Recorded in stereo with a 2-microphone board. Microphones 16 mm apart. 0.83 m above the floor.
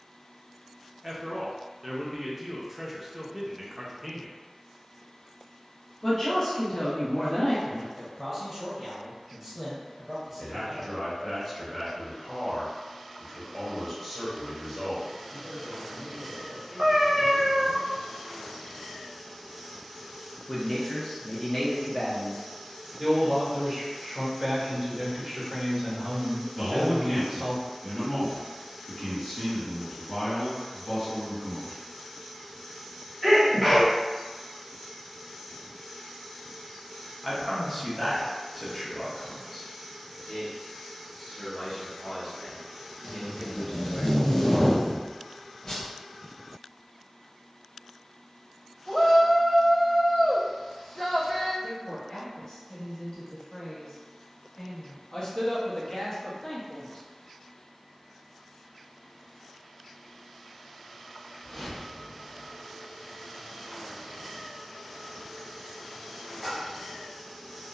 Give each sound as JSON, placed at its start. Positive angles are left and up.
{"t": 1.0, "sound": "a man speaking", "side_deg": -5, "distance_m": 0.5}
{"t": 6.0, "sound": "a woman speaking", "side_deg": 30, "distance_m": 1.0}
{"t": 8.0, "sound": "a man speaking", "side_deg": -15, "distance_m": 0.9}
{"t": 10.4, "sound": "a man speaking", "side_deg": 0, "distance_m": 1.0}
{"t": 15.3, "sound": "a man speaking", "side_deg": 40, "distance_m": 1.2}
{"t": 16.8, "sound": "a cat meowing", "side_deg": -30, "distance_m": 0.7}
{"t": 20.5, "sound": "a man speaking", "side_deg": 30, "distance_m": 0.6}
{"t": 23.0, "sound": "a man speaking", "side_deg": -10, "distance_m": 0.9}
{"t": 26.6, "sound": "a man speaking", "side_deg": 30, "distance_m": 1.6}
{"t": 33.2, "sound": "a sneeze", "side_deg": 10, "distance_m": 1.0}
{"t": 37.2, "sound": "a man speaking", "side_deg": 15, "distance_m": 0.7}
{"t": 40.3, "sound": "a man speaking", "side_deg": 55, "distance_m": 1.1}
{"t": 43.0, "sound": "tape being pulled", "side_deg": 40, "distance_m": 0.6}
{"t": 48.9, "sound": "a shout", "side_deg": 40, "distance_m": 0.8}
{"t": 51.6, "sound": "a woman speaking", "side_deg": 45, "distance_m": 1.4}
{"t": 55.1, "sound": "a man speaking", "side_deg": 35, "distance_m": 0.7}
{"t": 61.4, "sound": "a whoosh", "side_deg": 35, "distance_m": 1.6}
{"t": 66.4, "sound": "a splash", "side_deg": 30, "distance_m": 1.2}